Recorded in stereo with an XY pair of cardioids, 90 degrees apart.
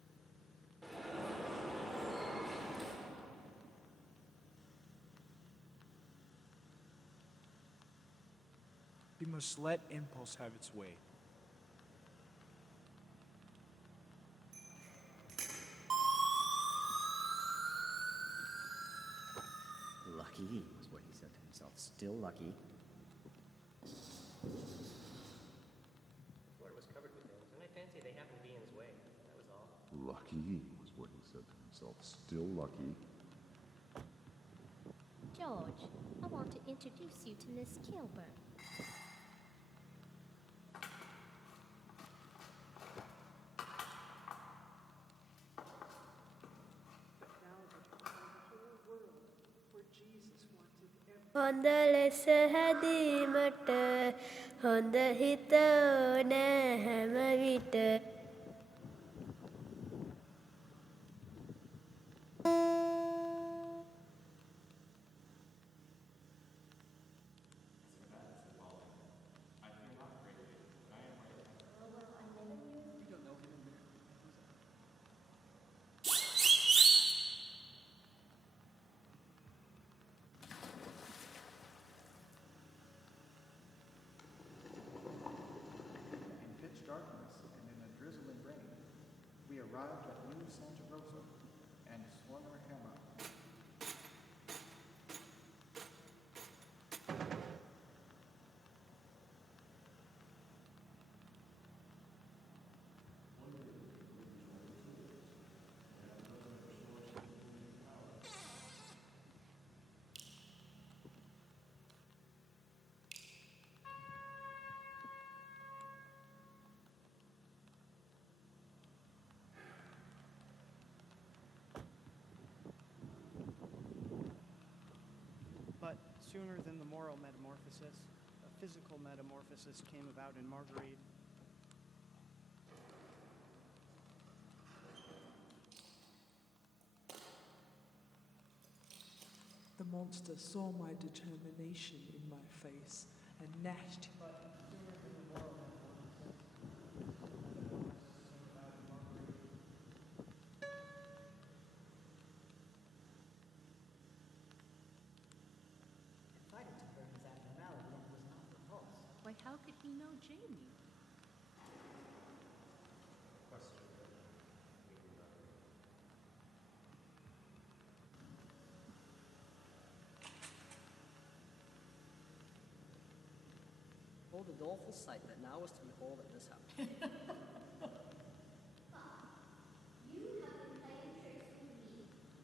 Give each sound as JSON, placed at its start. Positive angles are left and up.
{"t": 0.8, "sound": "an alarm", "azimuth_deg": -5, "distance_m": 5.5}
{"t": 9.2, "sound": "a man speaking", "azimuth_deg": 0, "distance_m": 0.6}
{"t": 14.5, "sound": "a bicycle bell", "azimuth_deg": -65, "distance_m": 10.0}
{"t": 15.9, "sound": "a siren", "azimuth_deg": -45, "distance_m": 4.0}
{"t": 20.1, "sound": "a man speaking", "azimuth_deg": -25, "distance_m": 1.0}
{"t": 23.8, "sound": "writing", "azimuth_deg": -50, "distance_m": 9.0}
{"t": 26.5, "sound": "a man speaking", "azimuth_deg": -5, "distance_m": 4.0}
{"t": 29.9, "sound": "a man speaking", "azimuth_deg": -15, "distance_m": 0.8}
{"t": 35.3, "sound": "a woman speaking", "azimuth_deg": -25, "distance_m": 1.2}
{"t": 38.6, "sound": "dishes clattering", "azimuth_deg": 30, "distance_m": 8.5}
{"t": 40.7, "sound": "scissors", "azimuth_deg": 65, "distance_m": 3.5}
{"t": 47.2, "sound": "a woman speaking", "azimuth_deg": -35, "distance_m": 3.5}
{"t": 51.4, "sound": "singing", "azimuth_deg": -35, "distance_m": 0.6}
{"t": 62.5, "sound": "a guitar", "azimuth_deg": 0, "distance_m": 0.6}
{"t": 67.8, "sound": "a man speaking", "azimuth_deg": 45, "distance_m": 8.0}
{"t": 71.7, "sound": "a woman speaking", "azimuth_deg": -55, "distance_m": 6.0}
{"t": 73.0, "sound": "a man speaking", "azimuth_deg": -60, "distance_m": 2.5}
{"t": 76.0, "sound": "a siren", "azimuth_deg": -40, "distance_m": 3.5}
{"t": 80.4, "sound": "a splash", "azimuth_deg": 55, "distance_m": 0.9}
{"t": 84.2, "sound": "boiling", "azimuth_deg": 30, "distance_m": 4.0}
{"t": 86.4, "sound": "a man speaking", "azimuth_deg": 35, "distance_m": 3.0}
{"t": 93.2, "sound": "a rattle", "azimuth_deg": -50, "distance_m": 1.8}
{"t": 97.1, "sound": "a gunshot", "azimuth_deg": -55, "distance_m": 0.7}
{"t": 103.3, "sound": "a man speaking", "azimuth_deg": -60, "distance_m": 7.0}
{"t": 108.2, "sound": "a cupboard door", "azimuth_deg": 5, "distance_m": 2.5}
{"t": 110.2, "sound": "dripping", "azimuth_deg": -40, "distance_m": 5.0}
{"t": 113.8, "sound": "a trumpet", "azimuth_deg": 55, "distance_m": 6.5}
{"t": 119.5, "sound": "whispering", "azimuth_deg": -45, "distance_m": 3.0}
{"t": 125.8, "sound": "a man speaking", "azimuth_deg": -30, "distance_m": 0.7}
{"t": 132.7, "sound": "a sliding door", "azimuth_deg": -45, "distance_m": 4.5}
{"t": 135.7, "sound": "a dropped coin", "azimuth_deg": -65, "distance_m": 5.5}
{"t": 139.8, "sound": "a woman speaking", "azimuth_deg": 40, "distance_m": 1.6}
{"t": 144.2, "sound": "a man speaking", "azimuth_deg": -10, "distance_m": 5.5}
{"t": 150.6, "sound": "a guitar", "azimuth_deg": -15, "distance_m": 2.5}
{"t": 156.3, "sound": "a man speaking", "azimuth_deg": 55, "distance_m": 4.5}
{"t": 159.2, "sound": "a woman speaking", "azimuth_deg": -35, "distance_m": 1.2}
{"t": 161.6, "sound": "a sliding door", "azimuth_deg": 60, "distance_m": 6.0}
{"t": 163.3, "sound": "a man speaking", "azimuth_deg": 5, "distance_m": 8.0}
{"t": 170.0, "sound": "tearing paper", "azimuth_deg": -45, "distance_m": 3.0}
{"t": 174.3, "sound": "a man speaking", "azimuth_deg": 55, "distance_m": 1.4}
{"t": 176.7, "sound": "a giggle", "azimuth_deg": 10, "distance_m": 2.5}
{"t": 178.9, "sound": "a woman speaking", "azimuth_deg": -40, "distance_m": 7.5}